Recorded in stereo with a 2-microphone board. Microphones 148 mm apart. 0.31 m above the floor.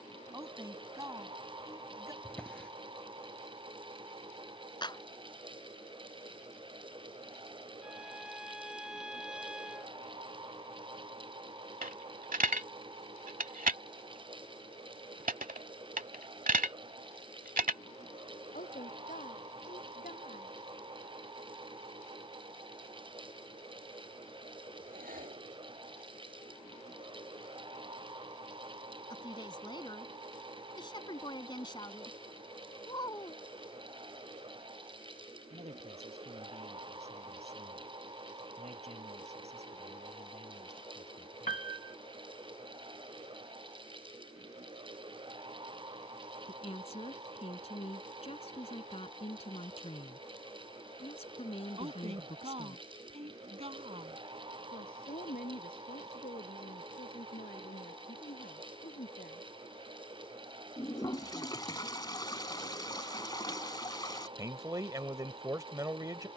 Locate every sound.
0.3 s a woman speaking: 25° right (ahead or behind)
2.2 s a drawer: 5° left (ahead or behind)
4.8 s a clap: 30° left (ahead or behind)
7.8 s a violin: 5° right (ahead or behind)
11.8 s a dropped coin: 70° right (ahead or behind)
18.5 s a woman speaking: 65° left (ahead or behind)
24.8 s a whoosh: 70° right (ahead or behind)
29.1 s a woman speaking: 30° left (ahead or behind)
35.5 s a man speaking: 45° right (ahead or behind)
41.5 s a piano: 65° left (ahead or behind)
46.5 s a woman speaking: 45° left (ahead or behind)
51.8 s a woman speaking: 45° right (ahead or behind)
54.7 s a woman speaking: 80° left
60.8 s a toilet flushing: 30° left (ahead or behind)
64.4 s a man speaking: 25° right (ahead or behind)